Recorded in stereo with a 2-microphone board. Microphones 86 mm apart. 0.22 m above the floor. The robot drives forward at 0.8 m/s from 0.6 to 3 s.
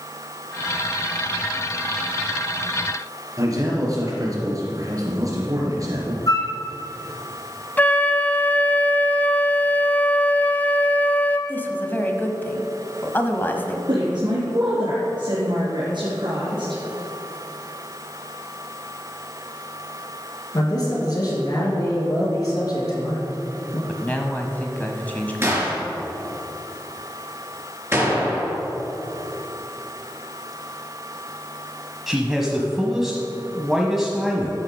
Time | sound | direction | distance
3.4 | a man speaking | 45° right (ahead or behind) | 3.5 m
6.3 | a flute | 45° left (ahead or behind) | 1.2 m
7.8 | a flute | 20° left (ahead or behind) | 0.7 m
11.5 | a woman speaking | 25° left (ahead or behind) | 1.0 m
13.9 | a woman speaking | 65° right (ahead or behind) | 3.5 m
20.5 | a man speaking | 45° left (ahead or behind) | 4.5 m
23.9 | a man speaking | 20° left (ahead or behind) | 1.1 m
25.4 | a gunshot | 30° right (ahead or behind) | 3.5 m
32.1 | a man speaking | 5° right (ahead or behind) | 1.2 m